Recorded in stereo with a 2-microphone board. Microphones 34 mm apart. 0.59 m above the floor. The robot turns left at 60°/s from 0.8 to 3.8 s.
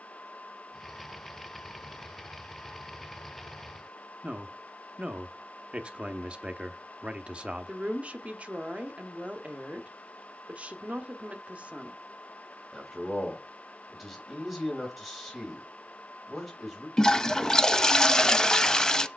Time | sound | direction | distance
4.2 | a man speaking | 35° right (ahead or behind) | 0.8 m
7.7 | a woman speaking | 40° right (ahead or behind) | 1.0 m
12.7 | a man speaking | 5° left (ahead or behind) | 3 m
17.0 | a toilet flushing | 20° left (ahead or behind) | 0.5 m